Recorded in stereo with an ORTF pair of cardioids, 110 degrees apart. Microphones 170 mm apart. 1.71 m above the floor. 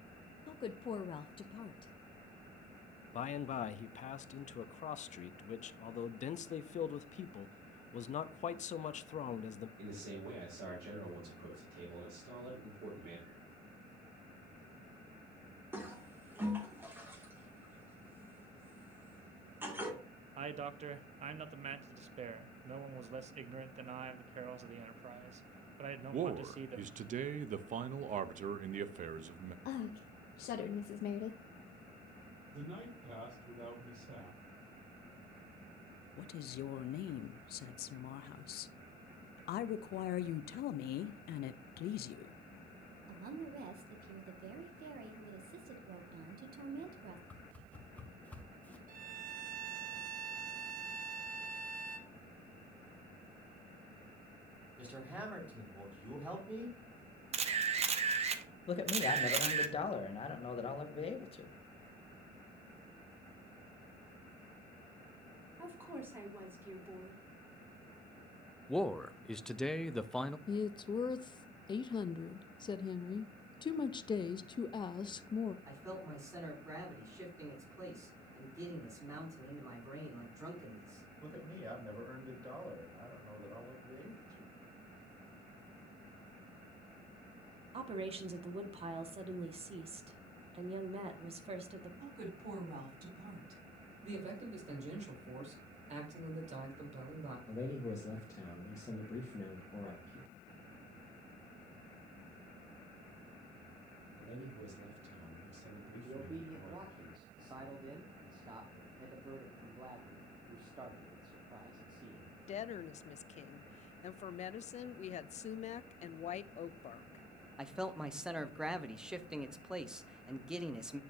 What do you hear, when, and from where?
0.5 s a woman speaking: 35° left, 0.6 m
3.1 s a man speaking: 45° left, 0.7 m
9.8 s a man speaking: 70° right, 4.5 m
15.7 s a toilet flushing: 10° right, 2.5 m
20.4 s a man speaking: 40° right, 0.9 m
26.1 s a man speaking: 50° right, 0.7 m
29.6 s a woman speaking: 70° left, 0.8 m
32.5 s a man speaking: 50° right, 5.5 m
36.2 s a woman speaking: 70° left, 0.7 m
43.1 s a woman speaking: 65° right, 1.9 m
47.3 s a whoosh: 10° left, 1.3 m
48.9 s a violin: 55° right, 1.5 m
54.8 s a man speaking: 10° right, 5 m
57.3 s a camera shutter: 40° right, 0.9 m
58.7 s a man speaking: 35° left, 1.6 m
65.6 s a woman speaking: 10° right, 3.5 m
68.7 s a man speaking: 5° left, 0.6 m
70.5 s a woman speaking: 30° left, 0.7 m
75.7 s a man speaking: 20° right, 6.5 m
81.2 s a man speaking: 20° right, 6.5 m
87.7 s a woman speaking: 35° right, 1.7 m
92.0 s a woman speaking: 65° right, 6 m
94.0 s a man speaking: 45° right, 5 m
97.5 s a man speaking: 20° left, 1.9 m
104.2 s a man speaking: 40° right, 5 m
106.0 s a man speaking: 25° right, 1.5 m
112.5 s a woman speaking: 45° left, 0.5 m
117.6 s a man speaking: 5° right, 0.9 m